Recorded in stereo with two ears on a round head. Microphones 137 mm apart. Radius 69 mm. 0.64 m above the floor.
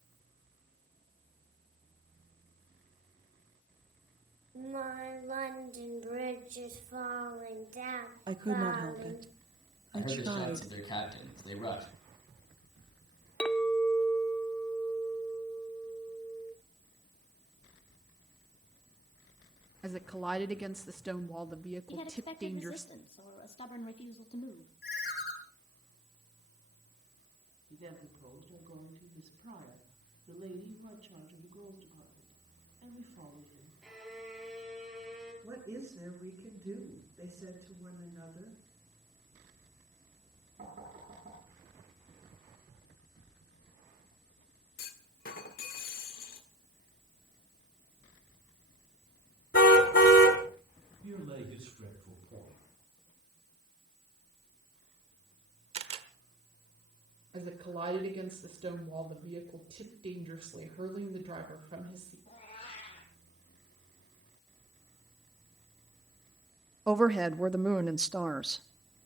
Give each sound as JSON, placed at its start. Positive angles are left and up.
{"t": 4.5, "sound": "singing", "side_deg": -55, "distance_m": 2.0}
{"t": 8.3, "sound": "a woman speaking", "side_deg": -30, "distance_m": 1.1}
{"t": 9.9, "sound": "a man speaking", "side_deg": 30, "distance_m": 4.5}
{"t": 13.4, "sound": "a clink", "side_deg": 5, "distance_m": 0.6}
{"t": 19.8, "sound": "a woman speaking", "side_deg": 0, "distance_m": 0.6}
{"t": 21.9, "sound": "a woman speaking", "side_deg": 40, "distance_m": 1.4}
{"t": 24.8, "sound": "a ringtone", "side_deg": 75, "distance_m": 5.0}
{"t": 27.7, "sound": "a woman speaking", "side_deg": -45, "distance_m": 6.0}
{"t": 33.8, "sound": "a violin", "side_deg": -5, "distance_m": 7.0}
{"t": 35.4, "sound": "a woman speaking", "side_deg": -20, "distance_m": 9.0}
{"t": 40.6, "sound": "knocking", "side_deg": -55, "distance_m": 10.0}
{"t": 44.8, "sound": "a clunk", "side_deg": 65, "distance_m": 1.8}
{"t": 49.5, "sound": "a car horn", "side_deg": 85, "distance_m": 3.0}
{"t": 51.0, "sound": "a man speaking", "side_deg": -35, "distance_m": 6.5}
{"t": 55.7, "sound": "a camera shutter", "side_deg": -40, "distance_m": 1.3}
{"t": 57.3, "sound": "a woman speaking", "side_deg": -40, "distance_m": 2.5}
{"t": 62.3, "sound": "a cat meowing", "side_deg": 40, "distance_m": 2.5}
{"t": 66.9, "sound": "a woman speaking", "side_deg": -5, "distance_m": 0.6}